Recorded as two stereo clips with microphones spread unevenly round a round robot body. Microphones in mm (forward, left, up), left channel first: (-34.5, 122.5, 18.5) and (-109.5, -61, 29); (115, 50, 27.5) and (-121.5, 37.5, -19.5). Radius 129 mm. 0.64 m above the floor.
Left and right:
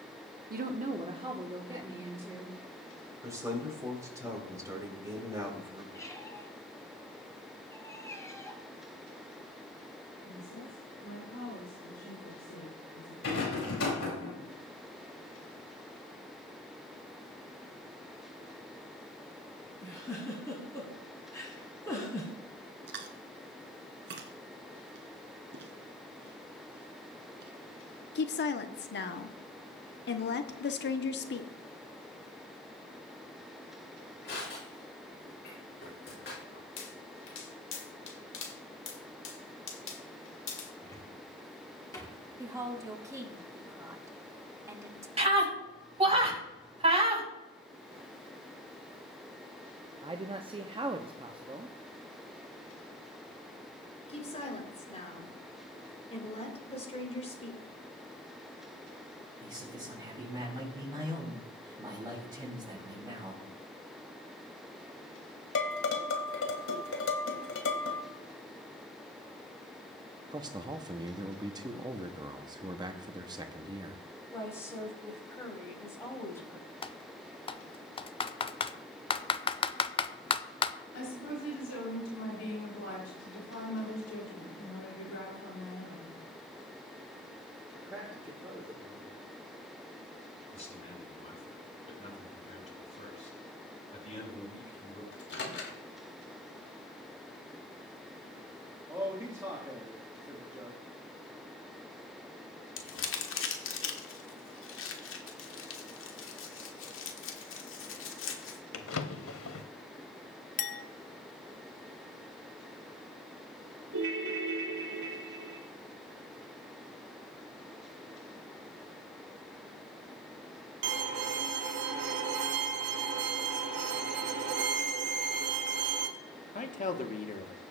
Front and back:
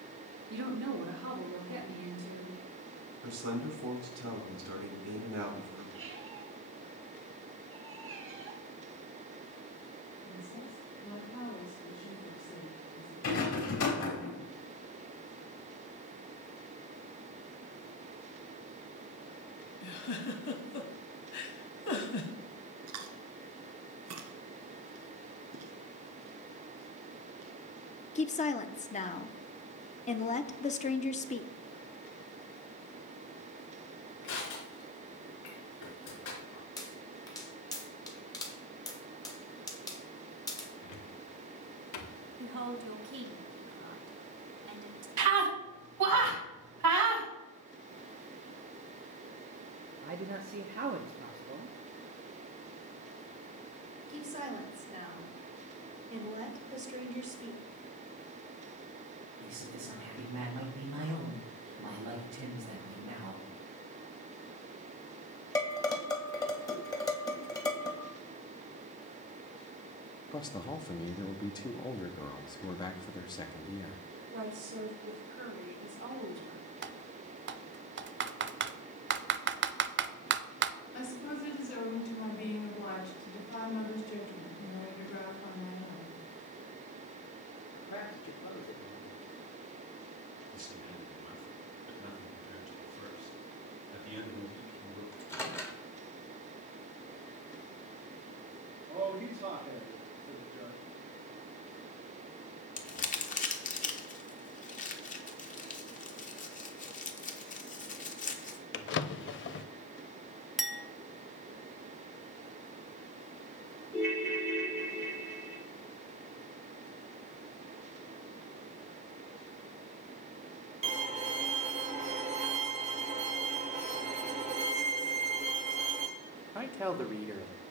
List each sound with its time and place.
0.5 s a woman speaking: 150° right, 0.9 m; by 2.6 s 165° left, 2.5 m
3.2 s a man speaking: 175° left, 3.5 m
5.9 s a squeak: 145° left, 1.8 m
10.2 s a woman speaking: 45° left, 3.5 m
13.2 s a rattle: 30° left, 5.5 m
19.8 s a giggle: 10° right, 1.5 m
22.9 s chewing: 140° right, 1.3 m
28.1 s a woman speaking: 70° left, 0.9 m
34.2 s crushing: 15° left, 5.5 m
36.8 s a pop: 80° left, 2.5 m
40.8 s a cupboard door: 5° right, 1.2 m
42.4 s a woman speaking: 170° left, 1.8 m
45.2 s a scream: 175° right, 4.5 m
50.0 s a man speaking: 170° right, 0.7 m
54.1 s a woman speaking: 125° left, 3 m
59.4 s a man speaking: straight behind, 4 m
65.5 s dishes clattering: 80° left, 2 m
70.3 s a man speaking: 75° right, 0.7 m
74.3 s a woman speaking: 145° left, 4.5 m
76.8 s typing on a keyboard: 135° left, 0.6 m
80.9 s a woman speaking: 45° left, 6 m
87.8 s a man speaking: 30° right, 1.5 m
90.5 s a man speaking: 125° left, 6 m
95.1 s a microwave: 85° left, 2.5 m
98.9 s a man speaking: 175° left, 1.5 m
102.8 s crumpling: 65° left, 1.3 m
108.7 s a drawer: 30° left, 0.7 m
110.6 s a clink: 105° left, 0.8 m
113.9 s a ringtone: 90° right, 1.5 m
120.8 s a violin: 110° right, 1.0 m
126.5 s a man speaking: 110° left, 1.2 m